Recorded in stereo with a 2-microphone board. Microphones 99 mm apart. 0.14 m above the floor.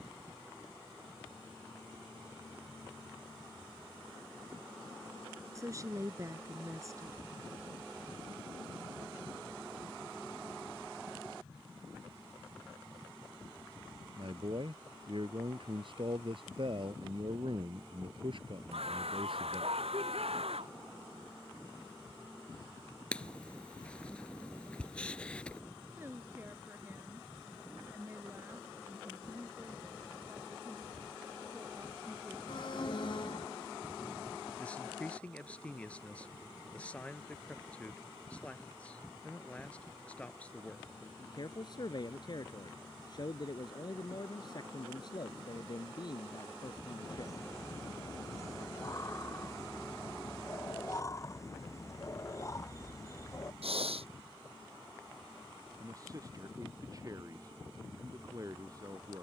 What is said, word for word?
So she lay back and rested. My boy, you're going to install this bell in your room and the push button on the base of it. Increasing abstemiousness, the sign of decrepitude, slackens, and at last stops the work. A careful survey of the territory showed that it was only the northern sections and slopes that had been beamed by the first time of ship. And the sister ate the cherries and declared herself well.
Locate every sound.
5.5 s a woman speaking: 35° right (ahead or behind)
14.2 s a man speaking: 60° right (ahead or behind)
18.7 s a scream: 80° right
23.1 s writing: 10° left (ahead or behind)
25.8 s a woman speaking: 20° right (ahead or behind)
32.5 s an alarm: 55° left (ahead or behind)
34.6 s a man speaking: 10° left (ahead or behind)
41.2 s a man speaking: 45° left (ahead or behind)
47.1 s laughter: 30° left (ahead or behind)
53.6 s breathing: 75° right (ahead or behind)
55.8 s a man speaking: 35° right (ahead or behind)